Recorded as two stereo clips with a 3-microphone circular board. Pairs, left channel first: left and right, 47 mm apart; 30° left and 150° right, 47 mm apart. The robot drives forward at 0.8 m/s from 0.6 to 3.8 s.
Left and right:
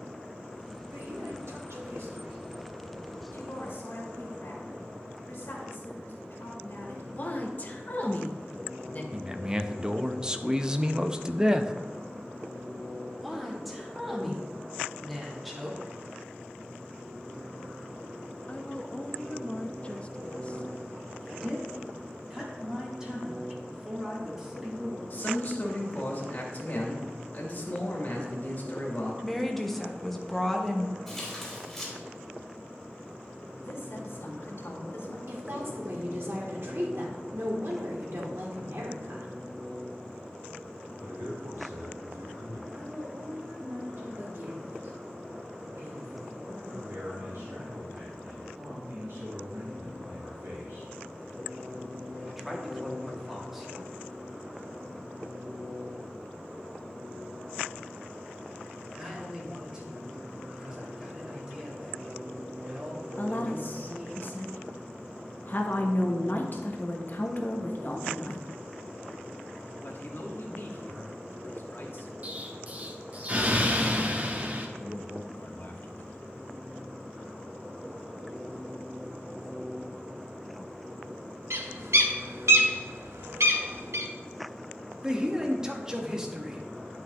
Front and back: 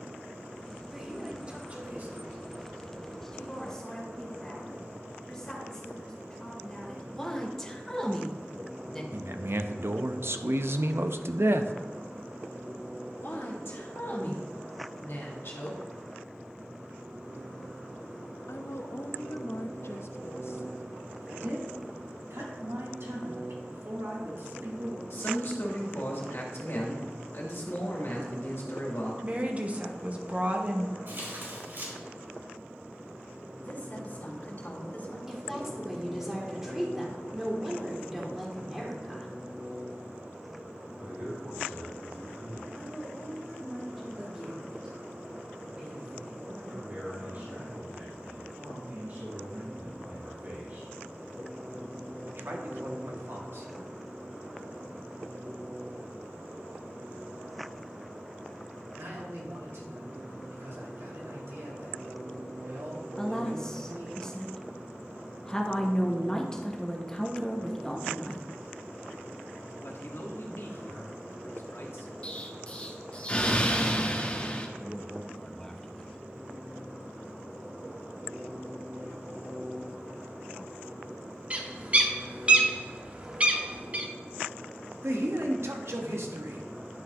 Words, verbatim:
Why, Tommy? He met me at the door and squeezes me most to death. Why, Tommy? Nan choked. I will only remark just this. Dick cut my tongue before I could speak a word. Some story falls back together, and the smaller mass begins to revolve. Mary Doucette was broad and... This says something to tell this one. If that's the way you desire to treat them, no wonder you don't like America. I tried to collect my thoughts. I only wanted to know because I got an idea that alas, he said, have I no knight that will encounter with yonder knight? But he will be me for her, right? The healing touch of history.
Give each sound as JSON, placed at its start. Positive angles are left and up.
{"t": 0.9, "sound": "a man speaking", "azimuth_deg": -70, "distance_m": 1.7}
{"t": 3.3, "sound": "a woman speaking", "azimuth_deg": 95, "distance_m": 2.0}
{"t": 7.1, "sound": "a woman speaking", "azimuth_deg": 105, "distance_m": 1.1}
{"t": 9.1, "sound": "a man speaking", "azimuth_deg": -160, "distance_m": 0.5}
{"t": 13.2, "sound": "a woman speaking", "azimuth_deg": 0, "distance_m": 1.5}
{"t": 18.5, "sound": "a woman speaking", "azimuth_deg": 30, "distance_m": 0.6}
{"t": 21.2, "sound": "a woman speaking", "azimuth_deg": -165, "distance_m": 2.5}
{"t": 25.1, "sound": "a man speaking", "azimuth_deg": 50, "distance_m": 2.0}
{"t": 29.2, "sound": "a woman speaking", "azimuth_deg": 175, "distance_m": 1.0}
{"t": 31.1, "sound": "tearing paper", "azimuth_deg": 175, "distance_m": 3.0}
{"t": 33.6, "sound": "a woman speaking", "azimuth_deg": 85, "distance_m": 2.0}
{"t": 35.3, "sound": "a woman speaking", "azimuth_deg": -65, "distance_m": 2.0}
{"t": 41.0, "sound": "a man speaking", "azimuth_deg": -90, "distance_m": 3.5}
{"t": 42.7, "sound": "a woman speaking", "azimuth_deg": -60, "distance_m": 3.0}
{"t": 44.2, "sound": "a woman speaking", "azimuth_deg": -95, "distance_m": 2.0}
{"t": 46.4, "sound": "a man speaking", "azimuth_deg": -105, "distance_m": 2.5}
{"t": 52.3, "sound": "a man speaking", "azimuth_deg": -175, "distance_m": 1.5}
{"t": 58.9, "sound": "a man speaking", "azimuth_deg": -165, "distance_m": 3.0}
{"t": 63.2, "sound": "a woman speaking", "azimuth_deg": 100, "distance_m": 1.1}
{"t": 69.8, "sound": "a man speaking", "azimuth_deg": 55, "distance_m": 1.2}
{"t": 72.2, "sound": "an explosion", "azimuth_deg": -35, "distance_m": 0.8}
{"t": 74.8, "sound": "a man speaking", "azimuth_deg": 105, "distance_m": 0.9}
{"t": 81.5, "sound": "a bird", "azimuth_deg": -90, "distance_m": 0.8}
{"t": 85.0, "sound": "a man speaking", "azimuth_deg": -165, "distance_m": 1.0}